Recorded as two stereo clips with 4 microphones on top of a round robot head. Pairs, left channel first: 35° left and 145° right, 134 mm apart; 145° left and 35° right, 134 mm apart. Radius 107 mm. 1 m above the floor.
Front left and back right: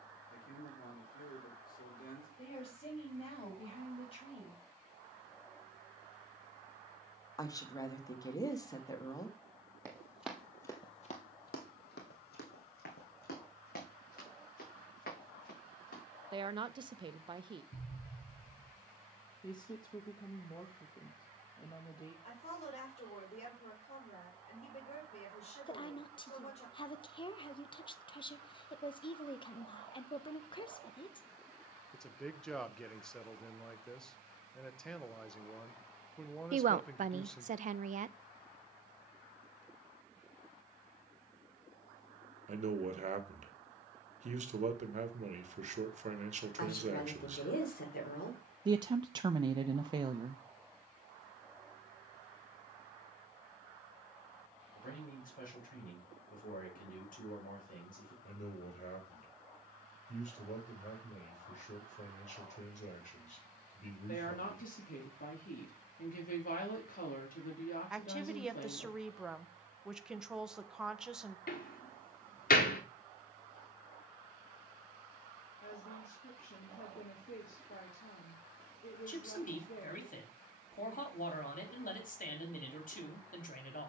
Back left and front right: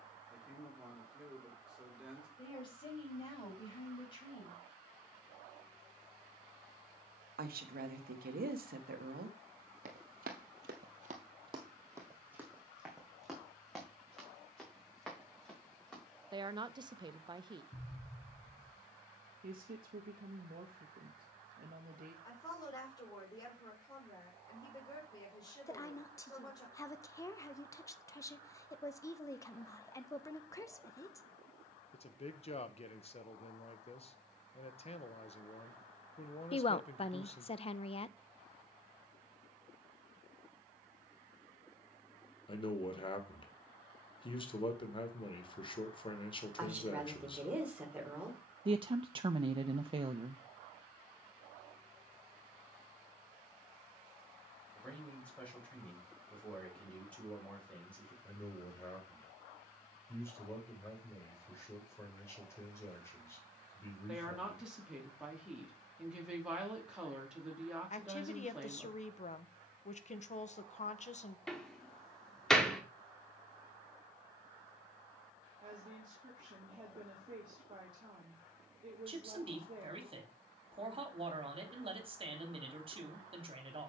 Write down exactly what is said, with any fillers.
Like you don't want to play, but so dense. They are singing now behind the tree. I should rather think it is, said the Earl. They are not dissipated by heat. These fits were becoming more frequent, and on the day I followed afterward the Emperor Conrad, and he begirt me of his chivalry. But I not to so you. Much I... Have a care how you touch the treasure. It was evilly come by, and will bring a curse with it. It's a big job getting settled in like this, and a tantalizing one. He won't, Bunny, some... said Henriette. I know what happened. He used to let them have money for short financial transactions. I should rather think it is, said the Earl. The attempt terminated in a failure. The brain needs special training before it can do two or more things. If it... I know what happened. He used to let them have money for short financial transactions. To be they are not dissipated by heat and give a violet color to the deoxidizing activity of the cerebrum, which controls the conscious and as the inscription had been effaced by time. It was Chip some beef there. Very thin. Pour hot water on it and let it stand a minute or two, then drain it off.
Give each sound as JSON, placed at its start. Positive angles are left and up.
{"t": 0.3, "sound": "a man speaking", "azimuth_deg": 50, "distance_m": 4.0}
{"t": 2.4, "sound": "a woman speaking", "azimuth_deg": 85, "distance_m": 6.0}
{"t": 7.4, "sound": "a woman speaking", "azimuth_deg": -30, "distance_m": 1.5}
{"t": 9.8, "sound": "running footsteps", "azimuth_deg": -75, "distance_m": 1.8}
{"t": 16.3, "sound": "a woman speaking", "azimuth_deg": -90, "distance_m": 0.7}
{"t": 17.7, "sound": "an explosion", "azimuth_deg": 75, "distance_m": 6.0}
{"t": 19.4, "sound": "a woman speaking", "azimuth_deg": -25, "distance_m": 1.8}
{"t": 22.2, "sound": "a woman speaking", "azimuth_deg": 80, "distance_m": 4.5}
{"t": 25.7, "sound": "a woman speaking", "azimuth_deg": 80, "distance_m": 1.1}
{"t": 31.9, "sound": "a man speaking", "azimuth_deg": 120, "distance_m": 1.1}
{"t": 36.5, "sound": "a woman speaking", "azimuth_deg": -170, "distance_m": 0.6}
{"t": 42.5, "sound": "a man speaking", "azimuth_deg": -170, "distance_m": 1.5}
{"t": 46.6, "sound": "a woman speaking", "azimuth_deg": 45, "distance_m": 3.0}
{"t": 48.6, "sound": "a woman speaking", "azimuth_deg": -90, "distance_m": 0.7}
{"t": 54.8, "sound": "a man speaking", "azimuth_deg": 60, "distance_m": 6.0}
{"t": 58.2, "sound": "a man speaking", "azimuth_deg": 70, "distance_m": 5.5}
{"t": 64.1, "sound": "a woman speaking", "azimuth_deg": 50, "distance_m": 3.0}
{"t": 67.9, "sound": "a woman speaking", "azimuth_deg": 130, "distance_m": 1.2}
{"t": 71.5, "sound": "a door slam", "azimuth_deg": 55, "distance_m": 1.6}
{"t": 75.6, "sound": "a woman speaking", "azimuth_deg": 20, "distance_m": 2.5}
{"t": 79.1, "sound": "a man speaking", "azimuth_deg": 15, "distance_m": 3.0}